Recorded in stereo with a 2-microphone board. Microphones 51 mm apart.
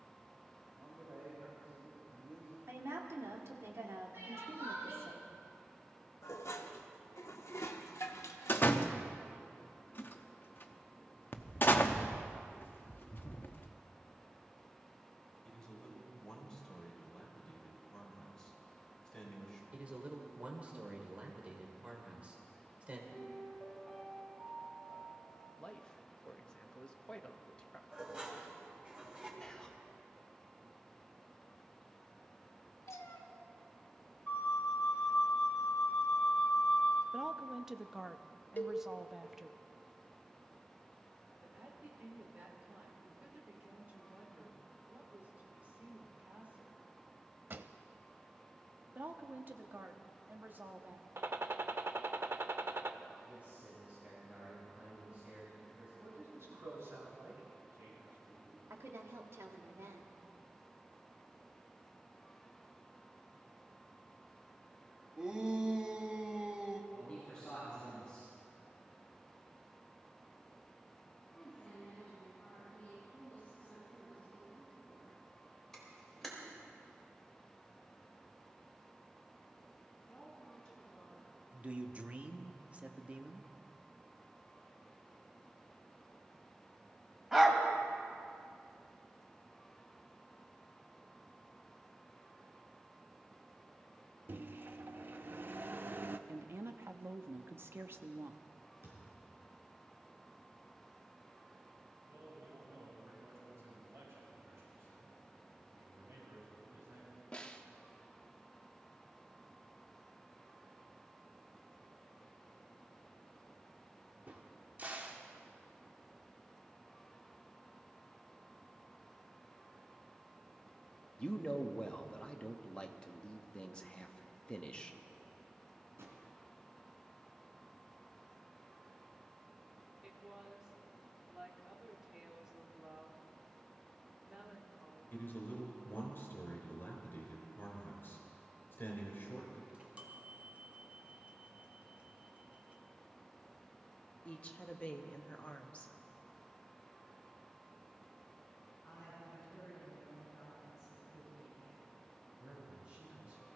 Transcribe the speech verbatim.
I am apt enough to think I have been treating it this same. It is a little one-story dilapidated farmhouse, standing sh- It is a little one-story dilapidated farmhouse, stand- Life, for example, is quite on the track. But I'll go into the garden and resolve afterward. But at the end of that time, the visitor began to wonder what was to become of the castle. But I'll go into the garden and resolve afterward. Yes, said Miss Fairchild, inclining his ear to the first. What does this crow sound like? I could not help telling her that. The leaf forsook his illness. I can't imagine your father being almost so ill as he looked for. But I'll go into the garden. Do you dream? Said the demon. And Anna Pavlovna could scarcely walk. Well, we don't know whether it was an election Archie said. The remainder is over his head. You know well that I don't like to leave things half-finished. It was, like other tales of love, melancholy. It is a little one-story dilapidated farmhouse, standing short. Each had a babe in her arms. I have not heard anything about Miss Lavinia yet. Where will she go to?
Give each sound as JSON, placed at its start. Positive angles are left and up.
{"t": 0.8, "sound": "a man speaking", "side_deg": -40, "distance_m": 4.0}
{"t": 2.7, "sound": "a woman speaking", "side_deg": -70, "distance_m": 1.9}
{"t": 4.1, "sound": "crying", "side_deg": -55, "distance_m": 7.5}
{"t": 6.2, "sound": "dishes clattering", "side_deg": 80, "distance_m": 1.1}
{"t": 8.5, "sound": "a door slam", "side_deg": 45, "distance_m": 0.8}
{"t": 15.4, "sound": "a man speaking", "side_deg": 15, "distance_m": 3.0}
{"t": 19.7, "sound": "a man speaking", "side_deg": -30, "distance_m": 2.5}
{"t": 23.1, "sound": "a piano", "side_deg": -5, "distance_m": 4.5}
{"t": 25.6, "sound": "a man speaking", "side_deg": 15, "distance_m": 0.8}
{"t": 27.9, "sound": "dishes clattering", "side_deg": -20, "distance_m": 3.0}
{"t": 29.4, "sound": "whispering", "side_deg": 10, "distance_m": 2.0}
{"t": 32.9, "sound": "a cat meowing", "side_deg": 85, "distance_m": 1.2}
{"t": 34.3, "sound": "a flute", "side_deg": 40, "distance_m": 1.6}
{"t": 37.1, "sound": "a woman speaking", "side_deg": -10, "distance_m": 0.6}
{"t": 38.6, "sound": "a cowbell", "side_deg": 45, "distance_m": 0.8}
{"t": 41.4, "sound": "a woman speaking", "side_deg": -35, "distance_m": 3.0}
{"t": 47.5, "sound": "a pop", "side_deg": -45, "distance_m": 0.7}
{"t": 49.0, "sound": "a woman speaking", "side_deg": -40, "distance_m": 1.2}
{"t": 51.2, "sound": "a gunshot", "side_deg": -55, "distance_m": 0.7}
{"t": 53.2, "sound": "a man speaking", "side_deg": -30, "distance_m": 6.5}
{"t": 56.0, "sound": "a man speaking", "side_deg": -60, "distance_m": 8.0}
{"t": 58.7, "sound": "a woman speaking", "side_deg": -65, "distance_m": 1.7}
{"t": 65.2, "sound": "a shout", "side_deg": -15, "distance_m": 1.6}
{"t": 66.9, "sound": "a man speaking", "side_deg": 20, "distance_m": 5.5}
{"t": 71.3, "sound": "a woman speaking", "side_deg": 35, "distance_m": 8.0}
{"t": 75.7, "sound": "a camera shutter", "side_deg": 5, "distance_m": 3.5}
{"t": 80.1, "sound": "a woman speaking", "side_deg": 15, "distance_m": 6.0}
{"t": 81.5, "sound": "a man speaking", "side_deg": -30, "distance_m": 1.1}
{"t": 87.3, "sound": "a dog barking", "side_deg": -10, "distance_m": 1.9}
{"t": 94.3, "sound": "a microwave", "side_deg": -45, "distance_m": 0.6}
{"t": 96.3, "sound": "a woman speaking", "side_deg": -55, "distance_m": 0.9}
{"t": 98.8, "sound": "a thud", "side_deg": -55, "distance_m": 5.5}
{"t": 102.0, "sound": "a man speaking", "side_deg": -70, "distance_m": 5.5}
{"t": 107.3, "sound": "a snare drum", "side_deg": 25, "distance_m": 0.9}
{"t": 114.3, "sound": "a crack", "side_deg": -40, "distance_m": 1.4}
{"t": 121.2, "sound": "a man speaking", "side_deg": 20, "distance_m": 1.1}
{"t": 126.0, "sound": "a drawer", "side_deg": -60, "distance_m": 2.5}
{"t": 130.0, "sound": "a woman speaking", "side_deg": -10, "distance_m": 2.0}
{"t": 135.1, "sound": "a man speaking", "side_deg": 50, "distance_m": 4.0}
{"t": 139.7, "sound": "a chime", "side_deg": -30, "distance_m": 1.5}
{"t": 144.2, "sound": "a woman speaking", "side_deg": 25, "distance_m": 1.2}
{"t": 148.8, "sound": "a woman speaking", "side_deg": 5, "distance_m": 5.5}
{"t": 152.4, "sound": "a man speaking", "side_deg": -25, "distance_m": 7.0}